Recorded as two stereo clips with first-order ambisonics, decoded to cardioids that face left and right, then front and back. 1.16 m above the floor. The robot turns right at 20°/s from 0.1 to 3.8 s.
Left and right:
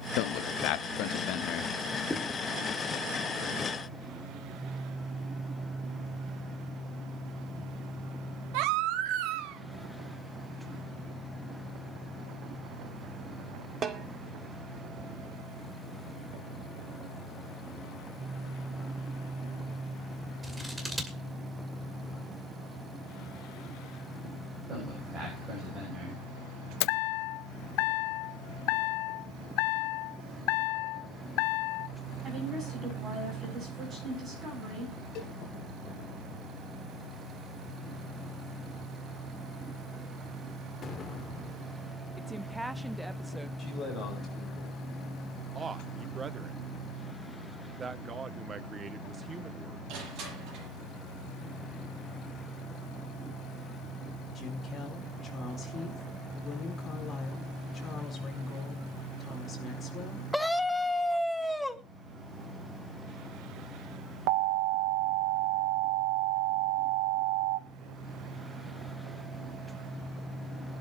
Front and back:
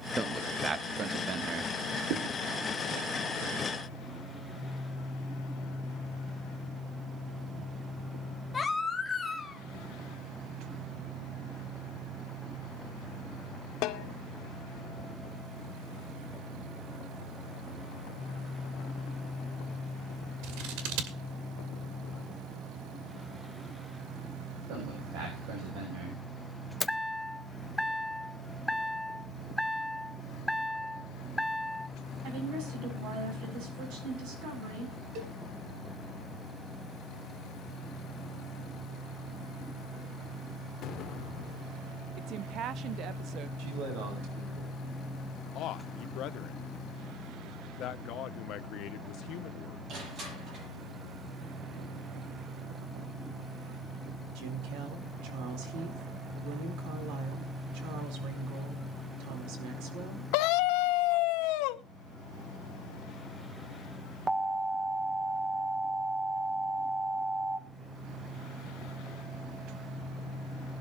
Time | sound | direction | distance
0.2 | a man speaking | 100° left | 1.0 m
2.1 | a thud | 170° left | 1.2 m
8.5 | a baby crying | 80° right | 1.5 m
13.8 | a snare drum | 30° right | 2.0 m
20.4 | scissors | 170° right | 2.5 m
24.7 | a man speaking | 155° right | 8 m
26.8 | a chime | 85° left | 0.7 m
32.2 | a woman speaking | 155° right | 9 m
35.1 | a cowbell | 140° left | 3.5 m
40.8 | an explosion | 35° left | 1.1 m
42.2 | a woman speaking | 175° right | 0.6 m
43.6 | a man speaking | 165° left | 8 m
45.5 | a man speaking | 25° right | 0.9 m
49.9 | crushing | 130° right | 7 m
54.4 | a woman speaking | 160° left | 4.5 m
60.3 | a scream | straight ahead | 1.4 m
64.3 | an alarm | 100° right | 1.0 m